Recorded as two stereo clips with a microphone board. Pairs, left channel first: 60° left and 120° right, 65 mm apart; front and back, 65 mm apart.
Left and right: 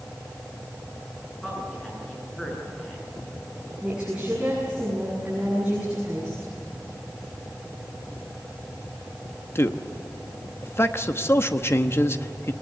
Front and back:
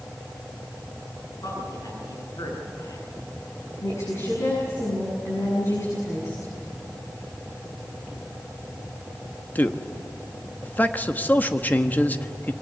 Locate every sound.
1.4 s a man speaking: 20° right, 8.5 m
3.8 s a woman speaking: 40° right, 7.5 m
9.6 s a man speaking: 45° left, 1.1 m